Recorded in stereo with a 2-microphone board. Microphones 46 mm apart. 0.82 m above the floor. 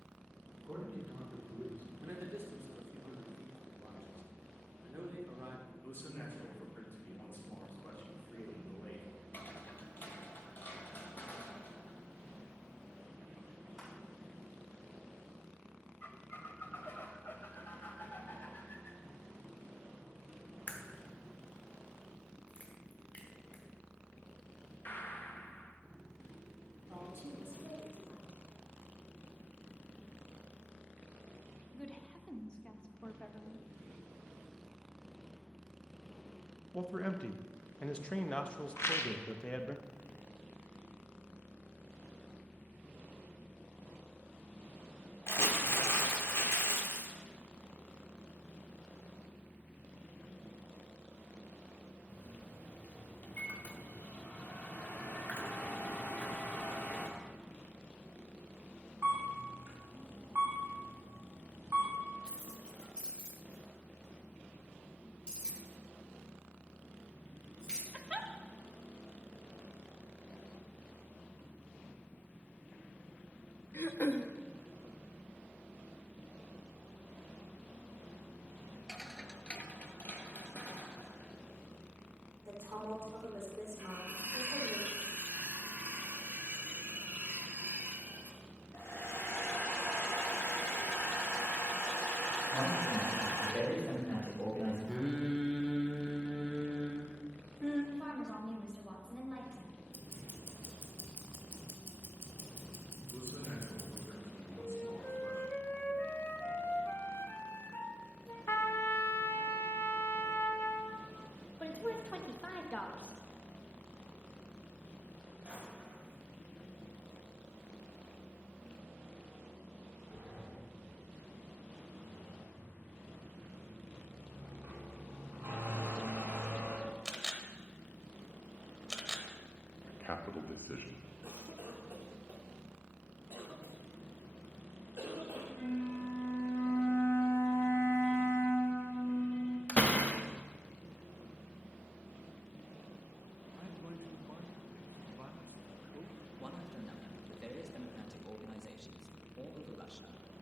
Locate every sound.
0.6 s a man speaking: 55° right (ahead or behind), 3 m
2.0 s a man speaking: 60° right (ahead or behind), 1.7 m
5.8 s a man speaking: 50° left (ahead or behind), 2 m
9.3 s footsteps: 40° left (ahead or behind), 1.0 m
13.8 s crushing: 10° left (ahead or behind), 4 m
16.0 s a squeak: 45° left (ahead or behind), 0.8 m
20.7 s a crack: 35° left (ahead or behind), 1.1 m
24.9 s a gunshot: 45° left (ahead or behind), 0.7 m
26.9 s a woman speaking: 60° right (ahead or behind), 2 m
31.7 s a woman speaking: 25° left (ahead or behind), 0.7 m
36.7 s a man speaking: 25° left (ahead or behind), 0.5 m
38.8 s a rattle: 75° left (ahead or behind), 0.5 m
45.3 s crumpling: 65° left (ahead or behind), 1.3 m
52.1 s a microwave: 45° left (ahead or behind), 1.3 m
59.0 s a camera shutter: 60° right (ahead or behind), 1.8 m
62.2 s keys jangling: 20° left (ahead or behind), 3.5 m
67.9 s a giggle: 25° right (ahead or behind), 0.6 m
73.7 s throat clearing: 45° left (ahead or behind), 0.5 m
78.9 s footsteps: 10° right (ahead or behind), 1.0 m; by 81.3 s 35° left (ahead or behind), 3 m
82.5 s a woman speaking: 80° right, 2 m
83.8 s cutlery clinking: 45° right (ahead or behind), 0.8 m
88.7 s a hair dryer: 70° left (ahead or behind), 4 m
92.5 s a man speaking: 40° left (ahead or behind), 3 m
94.9 s singing: 15° right (ahead or behind), 1.5 m
97.9 s a woman speaking: 20° right (ahead or behind), 3 m
99.9 s ticking: 55° right (ahead or behind), 1.0 m
103.1 s a man speaking: 60° left (ahead or behind), 3 m
104.6 s a flute: 55° left (ahead or behind), 0.9 m
108.5 s a trumpet: 65° left (ahead or behind), 0.5 m
111.6 s a woman speaking: 30° left (ahead or behind), 1.0 m
115.4 s a drawer: 35° right (ahead or behind), 3 m
120.1 s a sliding door: 50° right (ahead or behind), 2 m
127.0 s a camera shutter: 5° left (ahead or behind), 0.8 m
129.9 s a man speaking: 40° left (ahead or behind), 0.7 m
131.2 s a cough: 55° right (ahead or behind), 2 m
135.6 s a flute: 70° left (ahead or behind), 2.5 m
139.7 s a door slam: 35° left (ahead or behind), 0.6 m
143.6 s a man speaking: 35° right (ahead or behind), 0.6 m
146.4 s a man speaking: 10° right (ahead or behind), 0.9 m